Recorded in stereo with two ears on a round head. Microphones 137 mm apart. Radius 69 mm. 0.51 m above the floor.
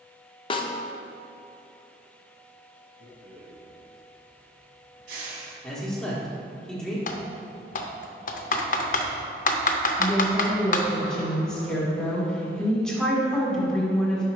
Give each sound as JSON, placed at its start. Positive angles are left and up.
{"t": 0.5, "sound": "a snare drum", "side_deg": 30, "distance_m": 0.6}
{"t": 3.0, "sound": "a rattle", "side_deg": -80, "distance_m": 1.8}
{"t": 5.6, "sound": "a man speaking", "side_deg": 5, "distance_m": 1.0}
{"t": 7.1, "sound": "typing on a keyboard", "side_deg": 55, "distance_m": 0.6}
{"t": 10.0, "sound": "a woman speaking", "side_deg": 5, "distance_m": 1.5}